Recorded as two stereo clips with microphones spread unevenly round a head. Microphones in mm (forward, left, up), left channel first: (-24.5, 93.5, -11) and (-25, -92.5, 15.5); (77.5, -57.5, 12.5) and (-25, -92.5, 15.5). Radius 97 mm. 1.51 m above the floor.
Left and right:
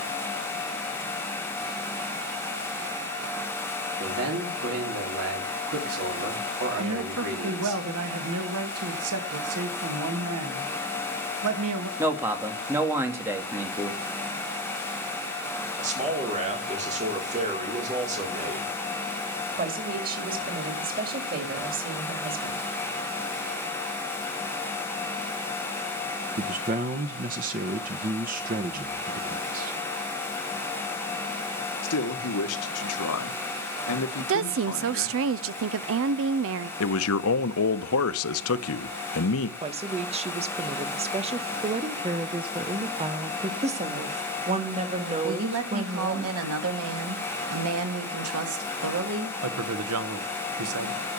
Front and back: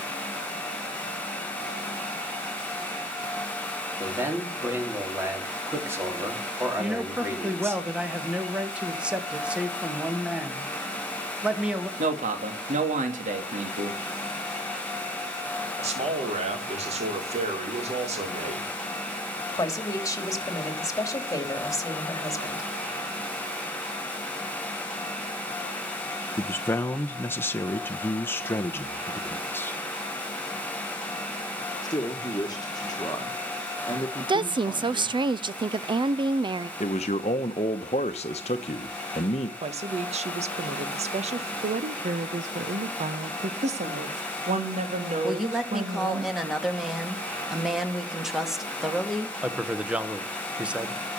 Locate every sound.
4.0 s a man speaking: 95° right, 4 m
6.8 s a man speaking: 80° right, 2 m
12.0 s a man speaking: 165° right, 2.5 m
15.8 s a man speaking: 145° right, 4 m
19.5 s a woman speaking: 40° right, 3 m
26.4 s a man speaking: 50° right, 0.8 m
31.8 s a man speaking: 90° left, 1.3 m
34.2 s a woman speaking: 110° right, 0.5 m
36.8 s a man speaking: 70° left, 0.8 m
39.6 s a woman speaking: 145° right, 1.4 m
41.6 s a woman speaking: 155° right, 1.0 m
43.6 s a woman speaking: 145° right, 2.5 m
45.2 s a woman speaking: 75° right, 2.5 m
49.4 s a man speaking: 80° right, 1.3 m